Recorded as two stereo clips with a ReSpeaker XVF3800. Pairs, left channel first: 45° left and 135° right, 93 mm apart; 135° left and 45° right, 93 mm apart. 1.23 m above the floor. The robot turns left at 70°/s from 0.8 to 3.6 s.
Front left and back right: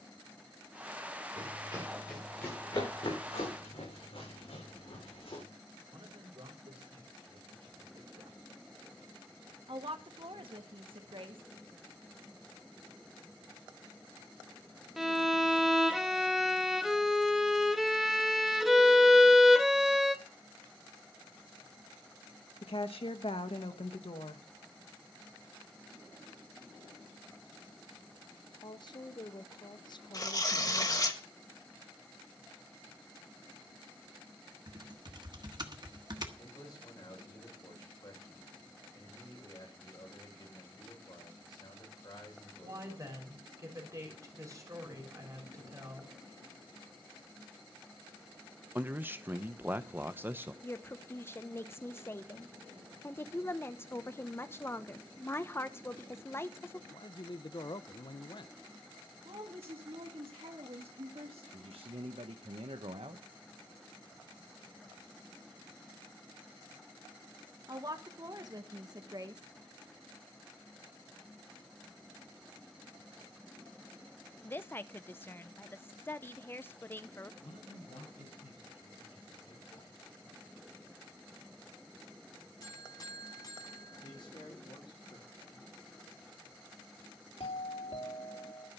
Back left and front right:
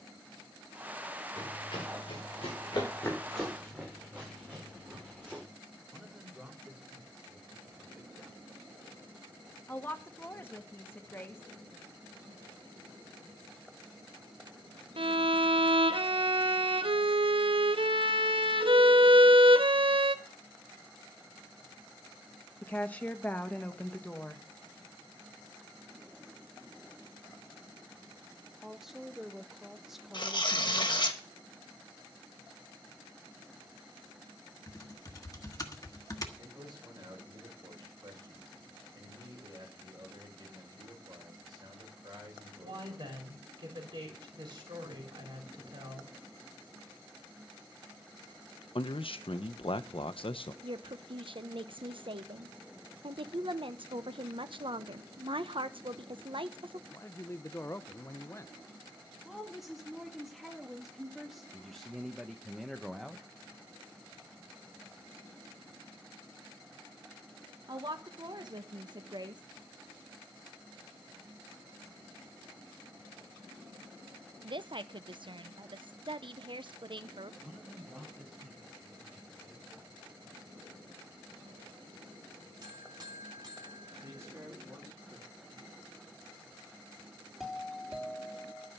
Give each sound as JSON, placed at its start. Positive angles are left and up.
{"t": 1.4, "sound": "running footsteps", "azimuth_deg": -175, "distance_m": 7.0}
{"t": 5.9, "sound": "a man speaking", "azimuth_deg": -120, "distance_m": 3.5}
{"t": 9.7, "sound": "a woman speaking", "azimuth_deg": -155, "distance_m": 1.4}
{"t": 15.0, "sound": "a violin", "azimuth_deg": -50, "distance_m": 0.8}
{"t": 22.6, "sound": "a woman speaking", "azimuth_deg": 60, "distance_m": 1.2}
{"t": 28.6, "sound": "a woman speaking", "azimuth_deg": 40, "distance_m": 0.7}
{"t": 30.1, "sound": "tearing paper", "azimuth_deg": 95, "distance_m": 1.4}
{"t": 34.7, "sound": "typing on a keyboard", "azimuth_deg": -175, "distance_m": 1.4}
{"t": 36.4, "sound": "a man speaking", "azimuth_deg": 0, "distance_m": 6.5}
{"t": 42.6, "sound": "a woman speaking", "azimuth_deg": -80, "distance_m": 4.0}
{"t": 48.8, "sound": "a man speaking", "azimuth_deg": 155, "distance_m": 0.8}
{"t": 50.6, "sound": "a woman speaking", "azimuth_deg": -20, "distance_m": 0.9}
{"t": 56.9, "sound": "a man speaking", "azimuth_deg": 75, "distance_m": 0.7}
{"t": 59.2, "sound": "a woman speaking", "azimuth_deg": -135, "distance_m": 1.7}
{"t": 61.5, "sound": "a man speaking", "azimuth_deg": -135, "distance_m": 0.8}
{"t": 67.7, "sound": "a woman speaking", "azimuth_deg": -85, "distance_m": 1.1}
{"t": 74.4, "sound": "a woman speaking", "azimuth_deg": -20, "distance_m": 0.6}
{"t": 77.4, "sound": "a man speaking", "azimuth_deg": 40, "distance_m": 7.5}
{"t": 82.6, "sound": "a buzzer", "azimuth_deg": 0, "distance_m": 3.5}
{"t": 84.0, "sound": "a man speaking", "azimuth_deg": 15, "distance_m": 3.0}
{"t": 87.4, "sound": "a doorbell", "azimuth_deg": 40, "distance_m": 3.0}